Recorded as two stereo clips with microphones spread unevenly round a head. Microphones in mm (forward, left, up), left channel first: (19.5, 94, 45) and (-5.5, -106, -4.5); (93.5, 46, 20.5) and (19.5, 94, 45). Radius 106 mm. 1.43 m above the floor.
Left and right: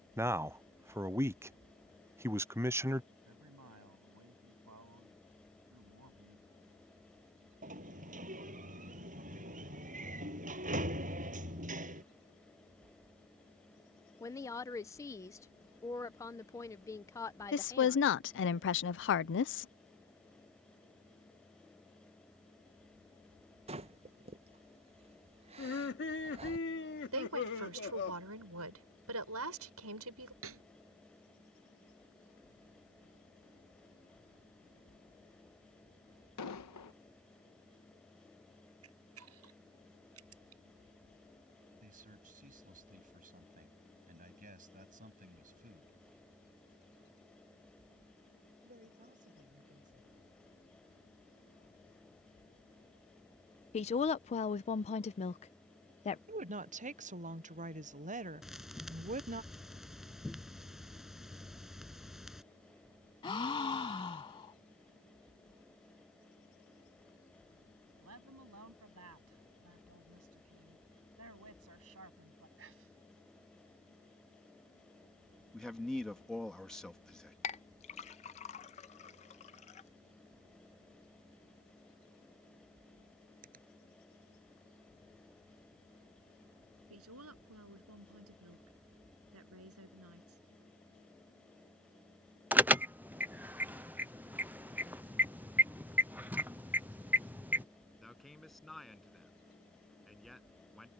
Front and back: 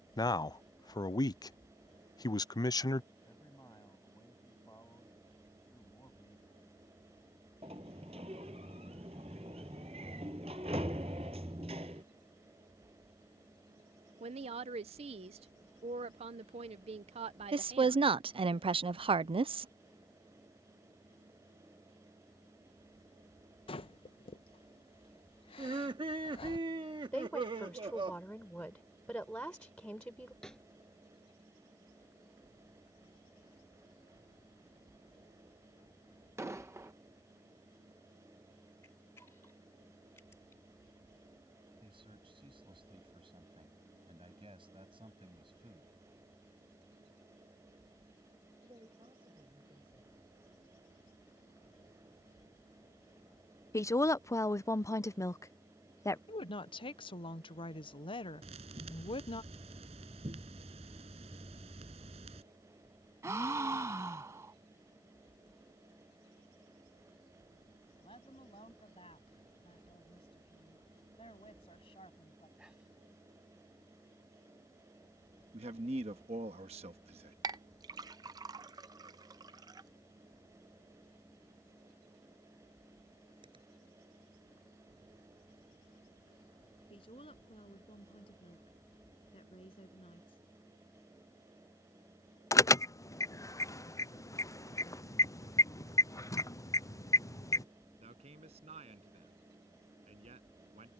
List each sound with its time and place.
0.2 s a man speaking: 30° right
3.1 s a man speaking: 110° right
7.6 s a sliding door: 155° right
14.2 s a woman speaking: 160° left
17.5 s a woman speaking: 120° left
23.7 s breathing: 30° right
25.6 s laughter: 120° left
27.1 s a woman speaking: 120° right
30.4 s a snare drum: 120° right
36.4 s an explosion: 85° left
38.8 s a camera shutter: 110° right
41.8 s a man speaking: 150° right
48.6 s a woman speaking: 150° right
53.7 s a woman speaking: 30° left
56.3 s a woman speaking: 50° right
58.4 s a thud: 170° left
63.2 s a gasp: 130° left
68.0 s a woman speaking: 85° right
72.6 s whispering: 130° right
75.5 s a man speaking: 170° left
77.4 s a clink: 130° left
83.4 s a finger snap: 150° right
86.9 s a woman speaking: 80° right
92.5 s an alarm: 30° right
98.0 s a man speaking: 170° left